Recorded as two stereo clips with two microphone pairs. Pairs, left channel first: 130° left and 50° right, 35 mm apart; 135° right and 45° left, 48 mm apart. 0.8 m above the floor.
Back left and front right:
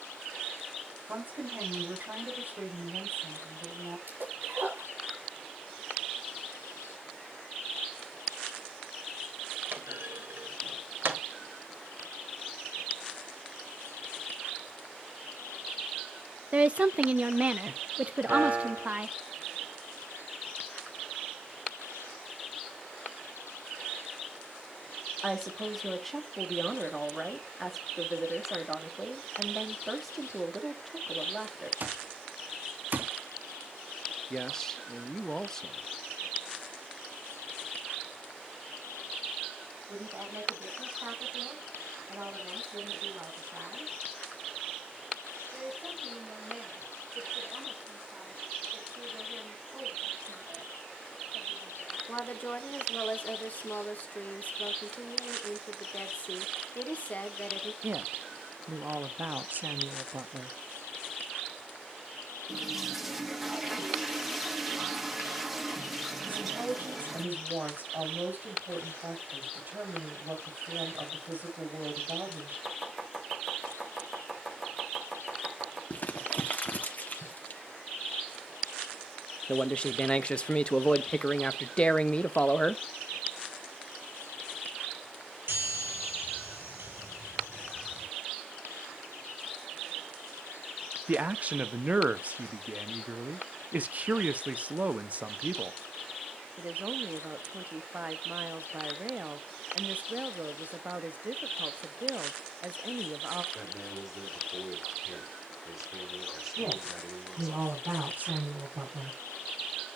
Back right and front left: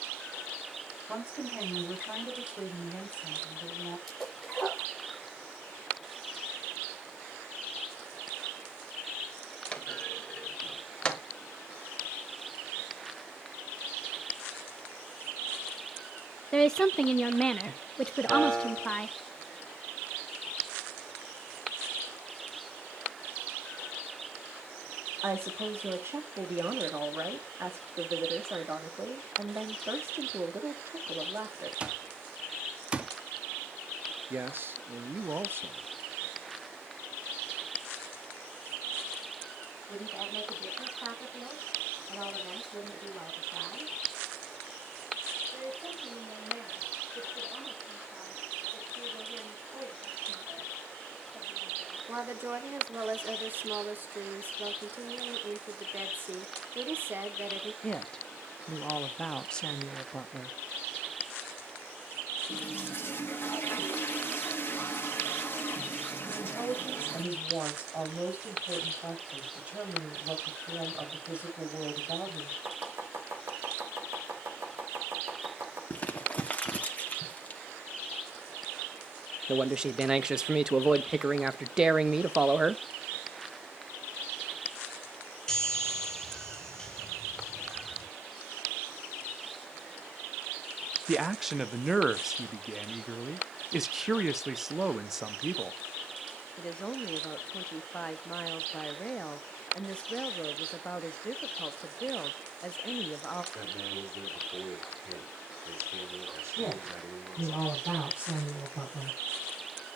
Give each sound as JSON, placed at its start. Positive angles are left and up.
{"t": 1.1, "sound": "a woman speaking", "azimuth_deg": -20, "distance_m": 5.0}
{"t": 4.1, "sound": "a splash", "azimuth_deg": -45, "distance_m": 5.5}
{"t": 9.7, "sound": "a clunk", "azimuth_deg": -70, "distance_m": 1.4}
{"t": 16.5, "sound": "a woman speaking", "azimuth_deg": -70, "distance_m": 0.5}
{"t": 18.3, "sound": "a piano", "azimuth_deg": -35, "distance_m": 6.5}
{"t": 25.2, "sound": "a woman speaking", "azimuth_deg": 40, "distance_m": 1.9}
{"t": 31.8, "sound": "an alarm clock", "azimuth_deg": -20, "distance_m": 0.7}
{"t": 34.3, "sound": "a man speaking", "azimuth_deg": 55, "distance_m": 0.5}
{"t": 39.9, "sound": "a woman speaking", "azimuth_deg": -35, "distance_m": 6.5}
{"t": 45.5, "sound": "a woman speaking", "azimuth_deg": 5, "distance_m": 5.0}
{"t": 52.1, "sound": "a woman speaking", "azimuth_deg": 85, "distance_m": 1.7}
{"t": 57.8, "sound": "a woman speaking", "azimuth_deg": -70, "distance_m": 0.7}
{"t": 62.5, "sound": "a toilet flushing", "azimuth_deg": -135, "distance_m": 1.2}
{"t": 66.2, "sound": "a woman speaking", "azimuth_deg": -20, "distance_m": 8.5}
{"t": 72.7, "sound": "chopping", "azimuth_deg": 35, "distance_m": 3.5}
{"t": 75.9, "sound": "crumpling", "azimuth_deg": 165, "distance_m": 1.1}
{"t": 79.5, "sound": "a man speaking", "azimuth_deg": 105, "distance_m": 0.5}
{"t": 85.5, "sound": "a chime", "azimuth_deg": -60, "distance_m": 7.5}
{"t": 91.1, "sound": "a man speaking", "azimuth_deg": -35, "distance_m": 0.7}
{"t": 96.6, "sound": "a woman speaking", "azimuth_deg": -75, "distance_m": 0.9}
{"t": 103.5, "sound": "a man speaking", "azimuth_deg": 25, "distance_m": 2.5}
{"t": 106.6, "sound": "a woman speaking", "azimuth_deg": -20, "distance_m": 7.0}